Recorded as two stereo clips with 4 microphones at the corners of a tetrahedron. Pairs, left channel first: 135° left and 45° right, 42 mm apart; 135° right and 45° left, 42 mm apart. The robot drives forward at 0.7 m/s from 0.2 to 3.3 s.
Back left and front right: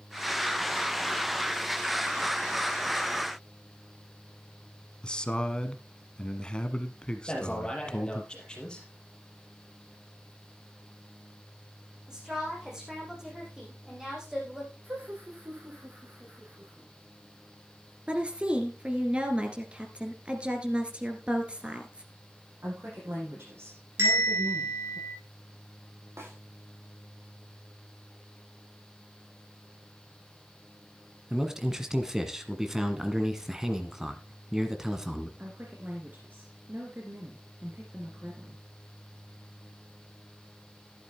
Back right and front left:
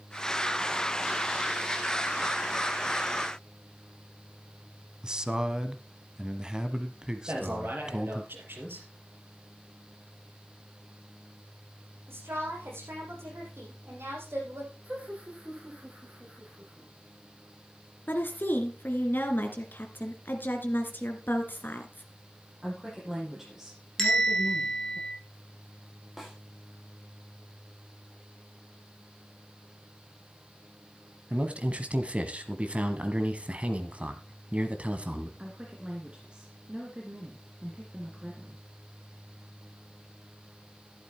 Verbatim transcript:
A sod and inhabited pigsty. That is all right. I have no objections. Estralla had scrambled to her feet and now stood looking. Let us see, for you know, my dear captain, a judge must hear both sides. I'm quick at languages. Know a good many. The most interesting fish will be found underneath the hanging clock, near the telephone. I'm quick at languages. Know a good many, and pick them up readily.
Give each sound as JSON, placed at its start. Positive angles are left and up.
{"t": 5.0, "sound": "a man speaking", "azimuth_deg": 95, "distance_m": 1.2}
{"t": 7.3, "sound": "a man speaking", "azimuth_deg": 65, "distance_m": 5.0}
{"t": 12.1, "sound": "a woman speaking", "azimuth_deg": 30, "distance_m": 7.5}
{"t": 14.8, "sound": "laughter", "azimuth_deg": -10, "distance_m": 9.5}
{"t": 18.1, "sound": "a woman speaking", "azimuth_deg": -105, "distance_m": 2.5}
{"t": 22.6, "sound": "a woman speaking", "azimuth_deg": -35, "distance_m": 7.5}
{"t": 24.0, "sound": "a bell", "azimuth_deg": -60, "distance_m": 4.0}
{"t": 26.2, "sound": "a snare drum", "azimuth_deg": -40, "distance_m": 5.5}
{"t": 31.3, "sound": "a man speaking", "azimuth_deg": 25, "distance_m": 1.6}
{"t": 35.4, "sound": "a woman speaking", "azimuth_deg": -20, "distance_m": 2.5}